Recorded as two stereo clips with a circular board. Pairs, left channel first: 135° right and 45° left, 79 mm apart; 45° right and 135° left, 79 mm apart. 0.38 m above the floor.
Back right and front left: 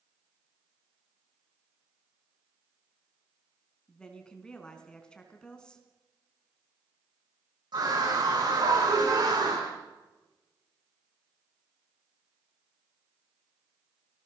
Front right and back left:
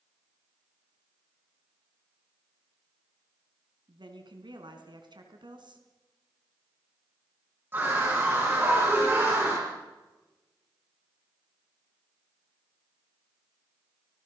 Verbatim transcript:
Then you can realize the exchequer bills.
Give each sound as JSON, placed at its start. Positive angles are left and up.
{"t": 3.9, "sound": "a woman speaking", "azimuth_deg": 145, "distance_m": 3.5}
{"t": 7.7, "sound": "a scream", "azimuth_deg": 70, "distance_m": 5.0}